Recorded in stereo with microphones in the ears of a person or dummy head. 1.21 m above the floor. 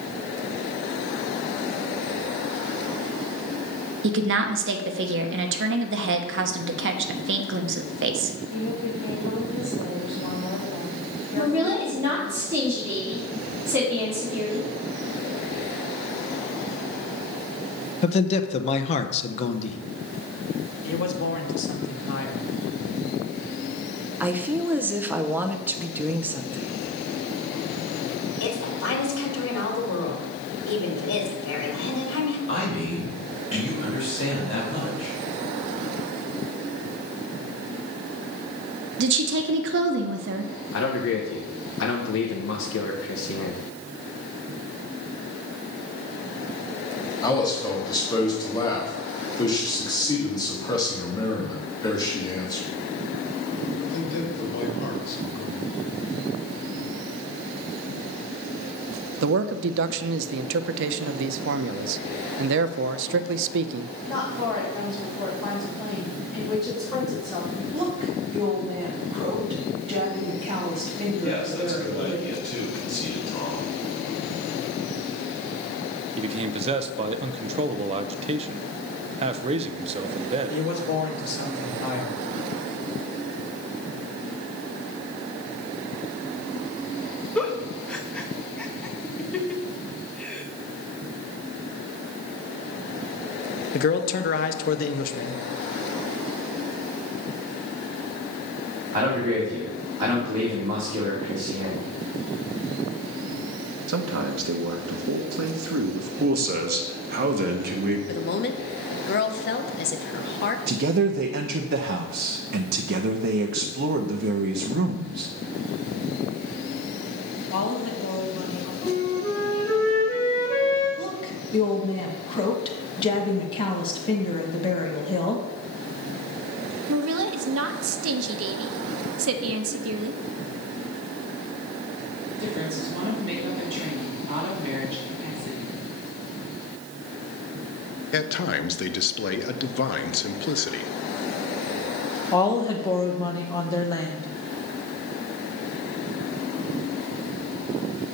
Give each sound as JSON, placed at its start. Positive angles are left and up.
{"t": 4.0, "sound": "a woman speaking", "side_deg": -55, "distance_m": 0.9}
{"t": 8.5, "sound": "a woman speaking", "side_deg": 30, "distance_m": 2.5}
{"t": 11.4, "sound": "a woman speaking", "side_deg": -10, "distance_m": 3.5}
{"t": 18.0, "sound": "a man speaking", "side_deg": 35, "distance_m": 0.7}
{"t": 20.8, "sound": "a man speaking", "side_deg": 65, "distance_m": 1.8}
{"t": 24.2, "sound": "a woman speaking", "side_deg": -5, "distance_m": 0.7}
{"t": 28.4, "sound": "a woman speaking", "side_deg": 75, "distance_m": 2.5}
{"t": 32.5, "sound": "a man speaking", "side_deg": 35, "distance_m": 3.0}
{"t": 39.0, "sound": "a woman speaking", "side_deg": -55, "distance_m": 0.6}
{"t": 40.7, "sound": "a man speaking", "side_deg": 70, "distance_m": 1.1}
{"t": 47.2, "sound": "a man speaking", "side_deg": 20, "distance_m": 1.9}
{"t": 53.8, "sound": "a man speaking", "side_deg": 70, "distance_m": 2.5}
{"t": 59.2, "sound": "a man speaking", "side_deg": -65, "distance_m": 0.5}
{"t": 64.1, "sound": "a woman speaking", "side_deg": 0, "distance_m": 4.0}
{"t": 67.7, "sound": "a woman speaking", "side_deg": -35, "distance_m": 2.5}
{"t": 71.2, "sound": "a man speaking", "side_deg": 5, "distance_m": 4.0}
{"t": 76.2, "sound": "a man speaking", "side_deg": -30, "distance_m": 0.5}
{"t": 80.5, "sound": "a man speaking", "side_deg": 55, "distance_m": 1.3}
{"t": 87.3, "sound": "a giggle", "side_deg": 5, "distance_m": 0.8}
{"t": 93.7, "sound": "a man speaking", "side_deg": 50, "distance_m": 0.7}
{"t": 98.9, "sound": "a man speaking", "side_deg": -30, "distance_m": 2.0}
{"t": 103.9, "sound": "a man speaking", "side_deg": -85, "distance_m": 0.8}
{"t": 106.2, "sound": "a man speaking", "side_deg": -50, "distance_m": 1.0}
{"t": 108.1, "sound": "a woman speaking", "side_deg": 50, "distance_m": 0.9}
{"t": 110.7, "sound": "a man speaking", "side_deg": -55, "distance_m": 0.6}
{"t": 117.5, "sound": "a woman speaking", "side_deg": 75, "distance_m": 2.0}
{"t": 118.8, "sound": "a flute", "side_deg": 10, "distance_m": 2.5}
{"t": 121.0, "sound": "a woman speaking", "side_deg": 30, "distance_m": 1.6}
{"t": 126.9, "sound": "a woman speaking", "side_deg": -80, "distance_m": 0.8}
{"t": 132.4, "sound": "a woman speaking", "side_deg": -25, "distance_m": 3.0}
{"t": 138.1, "sound": "a man speaking", "side_deg": 50, "distance_m": 0.6}
{"t": 142.3, "sound": "a woman speaking", "side_deg": 15, "distance_m": 1.0}